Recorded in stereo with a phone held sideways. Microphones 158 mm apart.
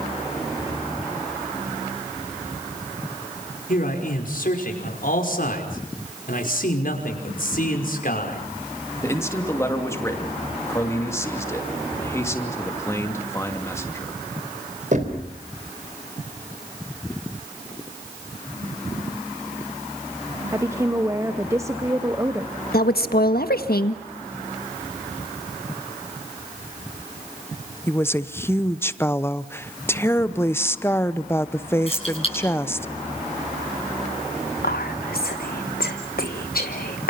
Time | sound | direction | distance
3.7 | a man speaking | 65° left (ahead or behind) | 5.5 m
9.0 | a man speaking | 15° left (ahead or behind) | 2.5 m
14.9 | knocking | 55° right (ahead or behind) | 3.5 m
20.5 | a woman speaking | 20° right (ahead or behind) | 0.7 m
22.7 | a woman speaking | 80° left | 1.5 m
27.9 | a woman speaking | 15° left (ahead or behind) | 0.8 m
31.9 | keys jangling | 40° left (ahead or behind) | 9 m
34.6 | whispering | 75° left (ahead or behind) | 1.0 m